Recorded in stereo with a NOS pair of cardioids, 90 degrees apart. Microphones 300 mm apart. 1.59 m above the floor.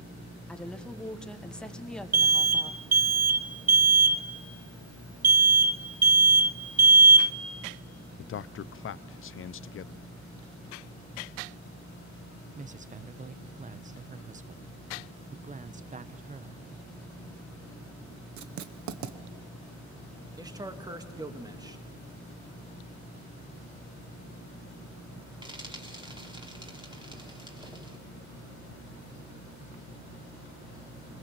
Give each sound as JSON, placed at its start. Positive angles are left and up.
{"t": 0.5, "sound": "a woman speaking", "azimuth_deg": 5, "distance_m": 1.8}
{"t": 2.1, "sound": "an alarm", "azimuth_deg": -30, "distance_m": 0.7}
{"t": 8.2, "sound": "a man speaking", "azimuth_deg": 45, "distance_m": 0.7}
{"t": 12.6, "sound": "a woman speaking", "azimuth_deg": -25, "distance_m": 1.0}
{"t": 18.4, "sound": "writing", "azimuth_deg": -65, "distance_m": 1.1}
{"t": 20.4, "sound": "a man speaking", "azimuth_deg": -15, "distance_m": 1.9}
{"t": 25.4, "sound": "frying", "azimuth_deg": -15, "distance_m": 3.0}